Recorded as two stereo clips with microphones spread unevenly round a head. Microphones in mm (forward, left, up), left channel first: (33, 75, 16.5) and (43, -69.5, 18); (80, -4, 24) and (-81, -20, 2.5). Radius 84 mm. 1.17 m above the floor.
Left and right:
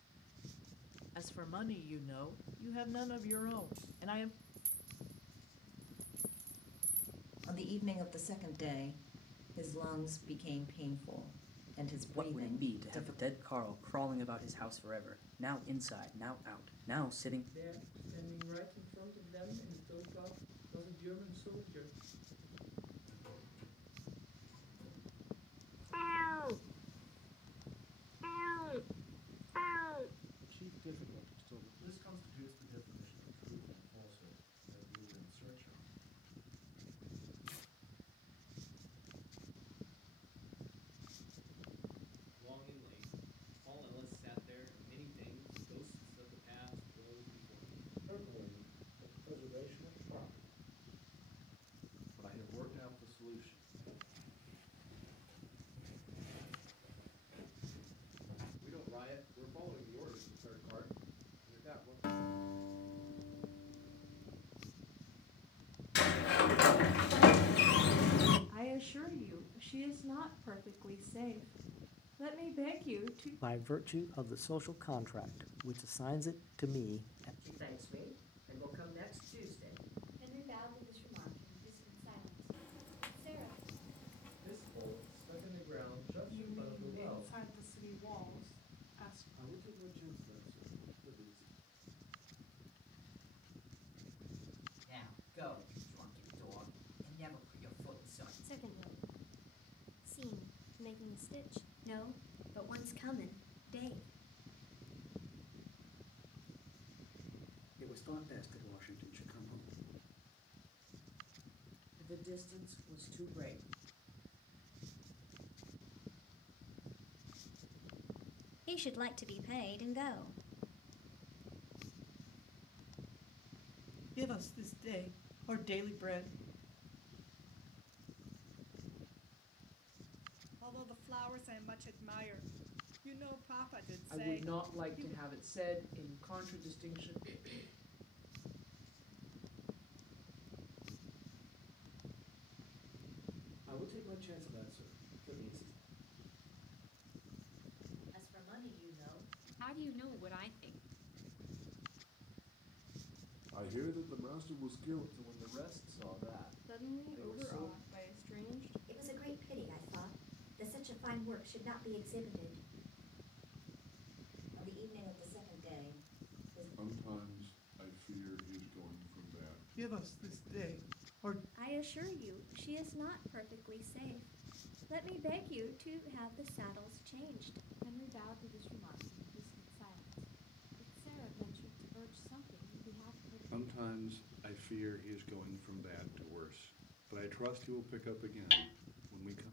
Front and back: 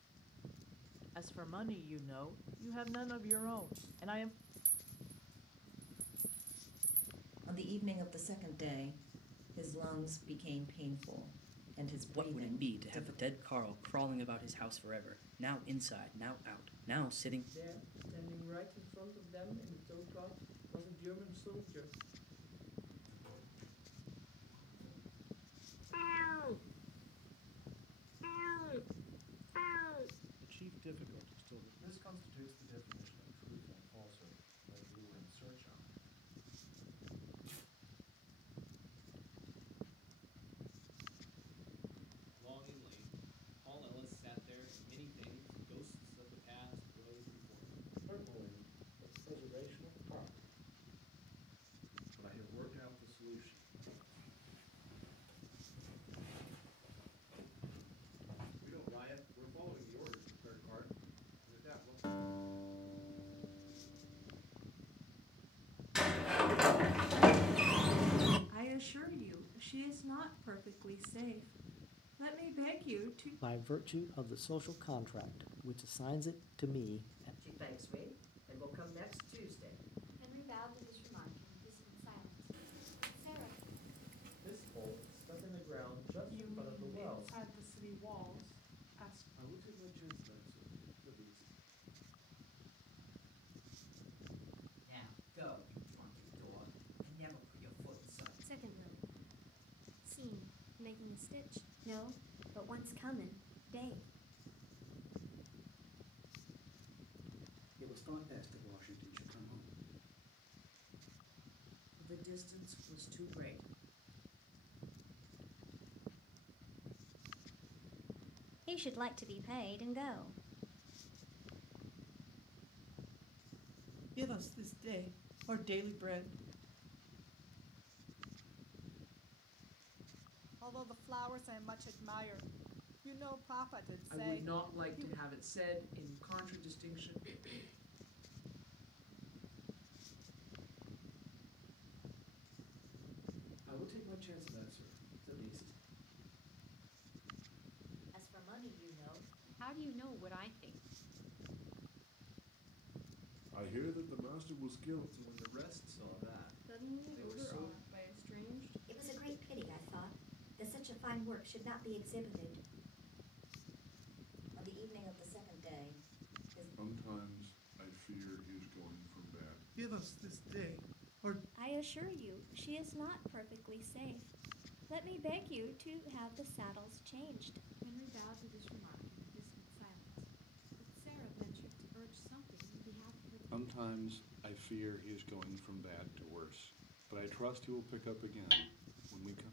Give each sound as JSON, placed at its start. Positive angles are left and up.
{"t": 1.1, "sound": "a woman speaking", "azimuth_deg": 105, "distance_m": 0.6}
{"t": 3.3, "sound": "a rattle", "azimuth_deg": -115, "distance_m": 2.5}
{"t": 7.5, "sound": "a woman speaking", "azimuth_deg": 140, "distance_m": 1.7}
{"t": 12.1, "sound": "a man speaking", "azimuth_deg": -155, "distance_m": 0.8}
{"t": 17.5, "sound": "a woman speaking", "azimuth_deg": -100, "distance_m": 4.5}
{"t": 23.0, "sound": "a drawer", "azimuth_deg": 135, "distance_m": 4.5}
{"t": 25.8, "sound": "a cat meowing", "azimuth_deg": 0, "distance_m": 0.5}
{"t": 30.4, "sound": "a man speaking", "azimuth_deg": -145, "distance_m": 0.8}
{"t": 31.8, "sound": "a man speaking", "azimuth_deg": -110, "distance_m": 3.0}
{"t": 37.5, "sound": "tearing paper", "azimuth_deg": 135, "distance_m": 2.0}
{"t": 42.4, "sound": "a man speaking", "azimuth_deg": -125, "distance_m": 1.6}
{"t": 48.1, "sound": "a man speaking", "azimuth_deg": -130, "distance_m": 6.0}
{"t": 52.2, "sound": "a man speaking", "azimuth_deg": 155, "distance_m": 2.5}
{"t": 53.8, "sound": "footsteps", "azimuth_deg": -145, "distance_m": 5.5}
{"t": 58.6, "sound": "a man speaking", "azimuth_deg": -150, "distance_m": 3.5}
{"t": 62.0, "sound": "a guitar", "azimuth_deg": 75, "distance_m": 0.6}
{"t": 66.0, "sound": "a sliding door", "azimuth_deg": 100, "distance_m": 0.7}
{"t": 68.5, "sound": "a woman speaking", "azimuth_deg": -170, "distance_m": 1.4}
{"t": 73.4, "sound": "a man speaking", "azimuth_deg": 45, "distance_m": 0.5}
{"t": 77.4, "sound": "a man speaking", "azimuth_deg": -105, "distance_m": 6.0}
{"t": 80.2, "sound": "a woman speaking", "azimuth_deg": -140, "distance_m": 6.5}
{"t": 82.5, "sound": "ticking", "azimuth_deg": 170, "distance_m": 0.7}
{"t": 84.4, "sound": "a man speaking", "azimuth_deg": -110, "distance_m": 2.5}
{"t": 86.3, "sound": "a woman speaking", "azimuth_deg": 95, "distance_m": 3.0}
{"t": 89.4, "sound": "a man speaking", "azimuth_deg": -140, "distance_m": 2.0}
{"t": 94.8, "sound": "a man speaking", "azimuth_deg": 140, "distance_m": 4.5}
{"t": 98.4, "sound": "a woman speaking", "azimuth_deg": 150, "distance_m": 0.8}
{"t": 101.8, "sound": "a woman speaking", "azimuth_deg": 110, "distance_m": 1.4}
{"t": 107.8, "sound": "a man speaking", "azimuth_deg": 120, "distance_m": 3.5}
{"t": 112.0, "sound": "a woman speaking", "azimuth_deg": -165, "distance_m": 2.5}
{"t": 118.7, "sound": "a woman speaking", "azimuth_deg": 110, "distance_m": 0.8}
{"t": 124.2, "sound": "a man speaking", "azimuth_deg": 140, "distance_m": 1.2}
{"t": 130.6, "sound": "a woman speaking", "azimuth_deg": -115, "distance_m": 0.7}
{"t": 134.1, "sound": "a woman speaking", "azimuth_deg": -170, "distance_m": 1.8}
{"t": 137.2, "sound": "a cough", "azimuth_deg": -95, "distance_m": 2.5}
{"t": 143.7, "sound": "a man speaking", "azimuth_deg": -145, "distance_m": 4.5}
{"t": 148.1, "sound": "a woman speaking", "azimuth_deg": -120, "distance_m": 3.5}
{"t": 149.6, "sound": "a woman speaking", "azimuth_deg": 90, "distance_m": 0.9}
{"t": 153.5, "sound": "a man speaking", "azimuth_deg": -145, "distance_m": 1.1}
{"t": 155.1, "sound": "a man speaking", "azimuth_deg": -165, "distance_m": 1.8}
{"t": 156.7, "sound": "a woman speaking", "azimuth_deg": 145, "distance_m": 1.7}
{"t": 158.9, "sound": "a woman speaking", "azimuth_deg": -130, "distance_m": 3.5}
{"t": 164.5, "sound": "a woman speaking", "azimuth_deg": -135, "distance_m": 6.5}
{"t": 166.8, "sound": "a man speaking", "azimuth_deg": -150, "distance_m": 2.5}
{"t": 169.8, "sound": "a man speaking", "azimuth_deg": 180, "distance_m": 1.1}
{"t": 171.6, "sound": "a woman speaking", "azimuth_deg": -125, "distance_m": 1.0}
{"t": 177.8, "sound": "a woman speaking", "azimuth_deg": 160, "distance_m": 1.4}
{"t": 183.5, "sound": "a man speaking", "azimuth_deg": -125, "distance_m": 1.0}
{"t": 188.5, "sound": "hammering", "azimuth_deg": 115, "distance_m": 2.0}